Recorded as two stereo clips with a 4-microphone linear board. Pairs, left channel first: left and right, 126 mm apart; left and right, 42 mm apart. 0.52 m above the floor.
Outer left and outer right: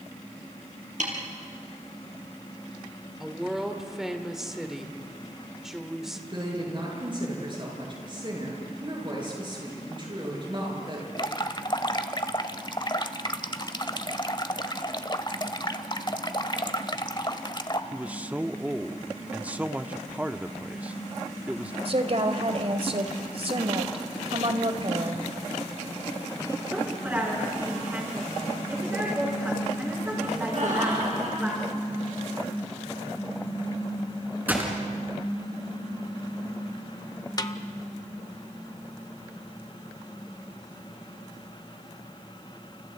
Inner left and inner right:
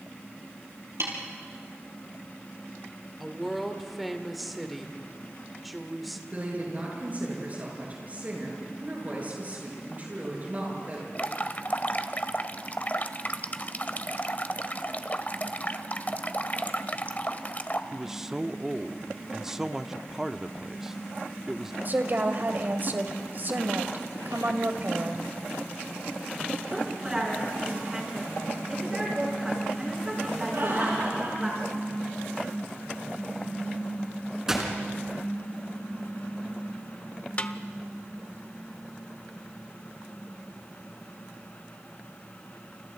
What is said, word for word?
A world-famous city, Jerusalem. Billie did not consider herself much of a singer, and her voice was sweet and true, not that. He was so old and so much a part of the place. It was. Sir Galahad answered, Sir Knight, come on your peril. Look what I remember in Canton. It's a very old custom, and it's something like the land of Black.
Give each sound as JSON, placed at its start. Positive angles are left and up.
{"t": 1.0, "sound": "a snare drum", "side_deg": -70, "distance_m": 4.5}
{"t": 3.2, "sound": "a woman speaking", "side_deg": -5, "distance_m": 1.9}
{"t": 6.3, "sound": "a woman speaking", "side_deg": -40, "distance_m": 8.0}
{"t": 11.2, "sound": "dripping", "side_deg": 35, "distance_m": 0.9}
{"t": 17.9, "sound": "a man speaking", "side_deg": -10, "distance_m": 0.7}
{"t": 21.9, "sound": "a woman speaking", "side_deg": -50, "distance_m": 1.9}
{"t": 26.7, "sound": "a woman speaking", "side_deg": -15, "distance_m": 7.0}
{"t": 30.5, "sound": "laughter", "side_deg": -70, "distance_m": 7.0}
{"t": 34.5, "sound": "a gunshot", "side_deg": -15, "distance_m": 3.5}
{"t": 37.4, "sound": "a snare drum", "side_deg": 30, "distance_m": 0.8}